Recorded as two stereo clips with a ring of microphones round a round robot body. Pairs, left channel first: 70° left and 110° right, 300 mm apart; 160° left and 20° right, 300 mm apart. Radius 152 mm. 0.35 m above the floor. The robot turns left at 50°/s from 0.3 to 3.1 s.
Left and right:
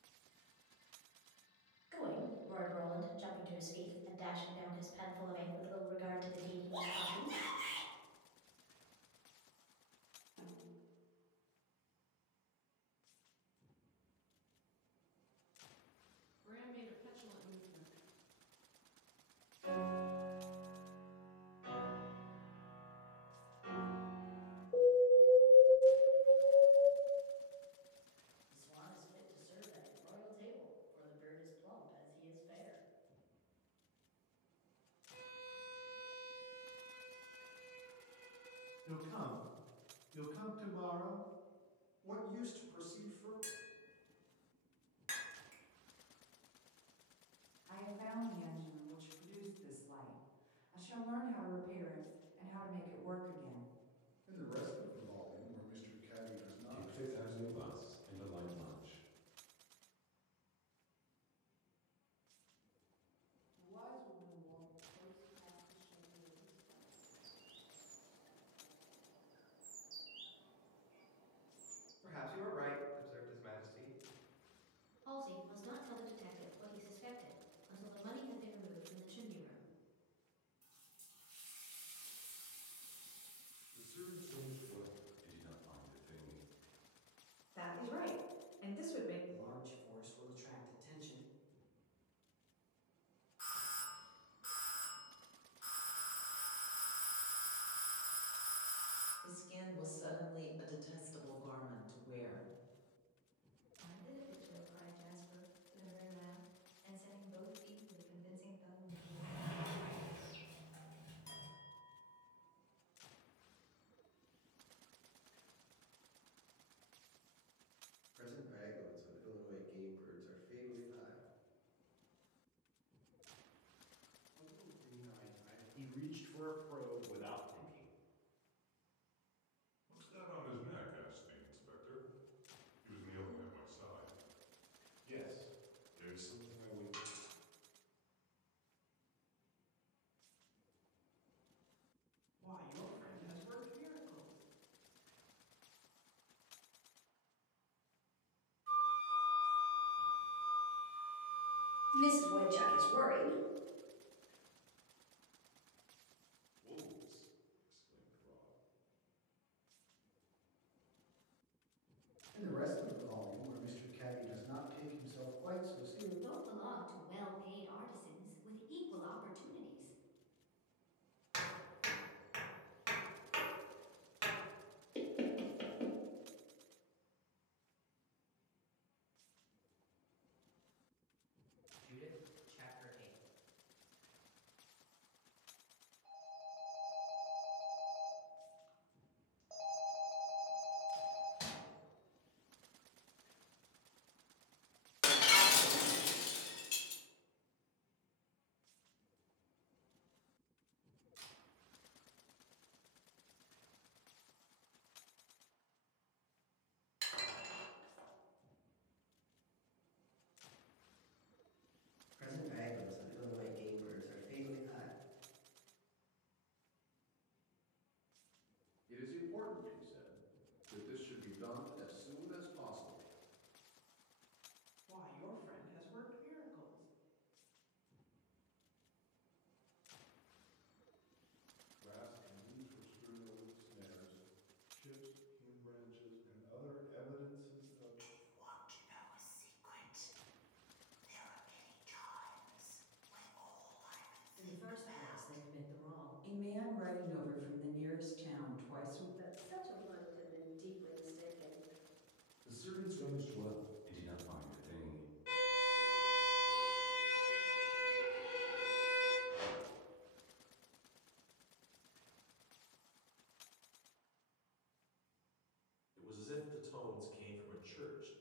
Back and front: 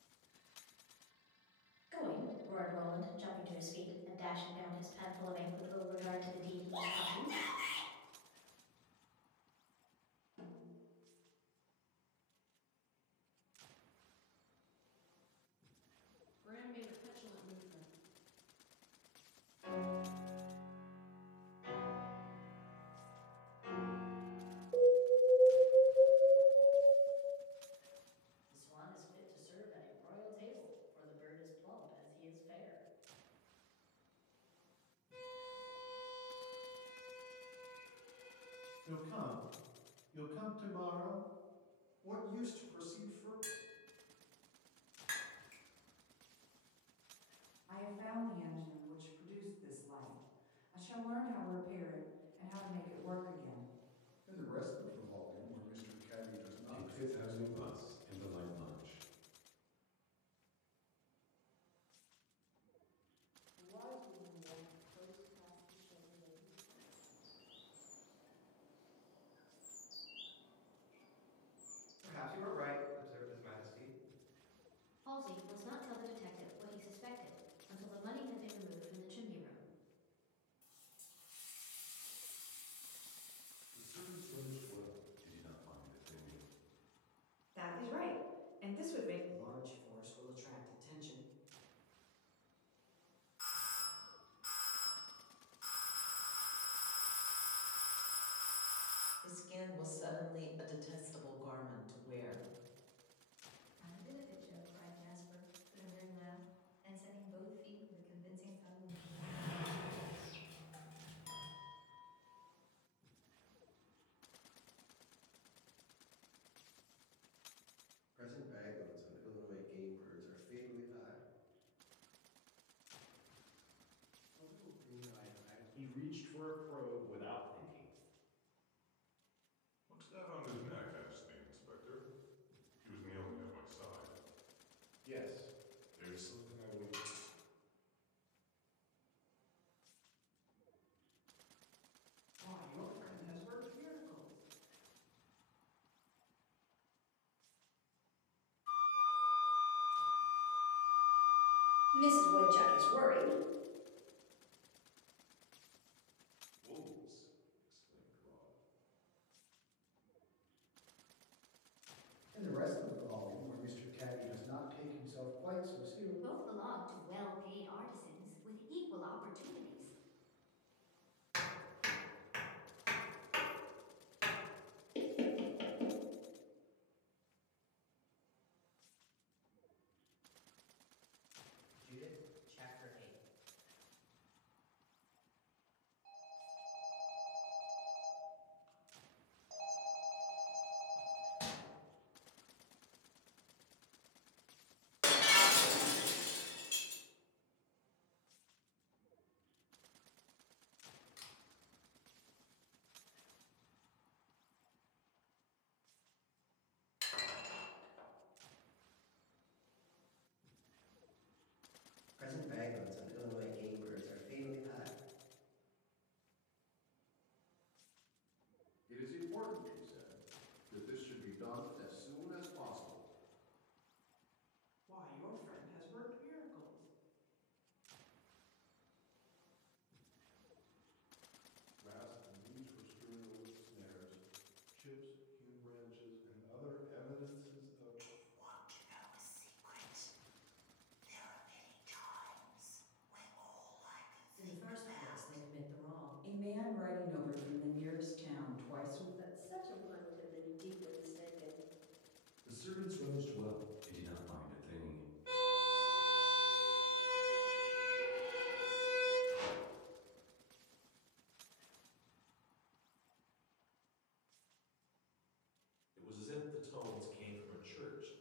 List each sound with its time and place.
1.9 s a woman speaking: 40° right, 1.5 m; by 7.4 s 100° right, 1.5 m
6.7 s a shout: 160° right, 1.9 m
10.4 s a snare drum: 75° right, 0.9 m
16.4 s a woman speaking: 175° right, 1.9 m
19.6 s a piano: 150° right, 1.8 m
24.7 s an alarm: 50° left, 1.5 m
28.5 s a man speaking: 175° right, 1.8 m
35.1 s a violin: 110° right, 1.3 m
38.9 s a man speaking: 135° right, 2.0 m
42.0 s a woman speaking: 145° right, 1.7 m
43.4 s tapping: 50° right, 0.8 m
45.5 s a finger snap: 130° left, 1.5 m
47.7 s a woman speaking: 75° right, 1.3 m
54.3 s a man speaking: 165° right, 1.0 m
56.7 s a man speaking: 45° right, 1.5 m
63.6 s a woman speaking: 85° left, 0.9 m
66.7 s a bird: 130° right, 0.5 m
72.0 s a man speaking: 20° right, 1.1 m
75.0 s a woman speaking: 100° right, 1.8 m
80.6 s a running tap: 150° right, 2.0 m
83.7 s a man speaking: 160° right, 1.4 m
87.5 s a woman speaking: straight ahead, 0.9 m
89.3 s a man speaking: 135° right, 1.1 m
93.4 s a doorbell: 110° left, 2.0 m
99.2 s a woman speaking: 130° left, 1.2 m
103.8 s a woman speaking: 75° right, 1.7 m
108.9 s a sliding door: 150° left, 1.1 m
111.3 s a clink: 140° left, 0.7 m
118.2 s a man speaking: 90° right, 1.1 m
124.4 s a man speaking: 15° right, 1.3 m
125.7 s a man speaking: 135° right, 1.8 m
129.9 s a man speaking: 115° right, 1.0 m
135.1 s a man speaking: 110° right, 1.4 m
136.9 s a dropped coin: 140° right, 1.1 m
142.4 s a woman speaking: 95° right, 1.7 m
148.7 s a flute: 160° right, 0.7 m
151.9 s a woman speaking: 100° left, 1.1 m
156.6 s a man speaking: 85° right, 0.8 m
162.3 s a man speaking: 95° right, 1.4 m
166.2 s a woman speaking: 90° left, 0.8 m
171.3 s hammering: 80° right, 1.0 m
174.9 s knocking: 150° left, 0.6 m
181.8 s a man speaking: 130° right, 2.0 m
186.1 s a phone ringing: 30° right, 0.6 m
191.4 s crumpling: 75° left, 0.7 m
195.0 s breaking glass: 75° left, 0.5 m
201.2 s a camera shutter: 165° right, 0.7 m
207.0 s dishes clattering: 145° right, 0.7 m
212.2 s a man speaking: 110° right, 1.7 m
218.9 s a man speaking: 100° right, 1.7 m
224.9 s a woman speaking: 70° left, 1.3 m
231.8 s a man speaking: 120° left, 1.4 m
238.0 s whispering: 15° right, 0.9 m
244.4 s a woman speaking: 150° left, 1.0 m
246.2 s a woman speaking: 120° right, 1.9 m
249.2 s a woman speaking: 135° right, 1.4 m
252.4 s a man speaking: straight ahead, 1.4 m
255.3 s a violin: 50° left, 0.8 m
259.3 s a whoosh: 15° right, 0.8 m
266.0 s a man speaking: 130° left, 1.1 m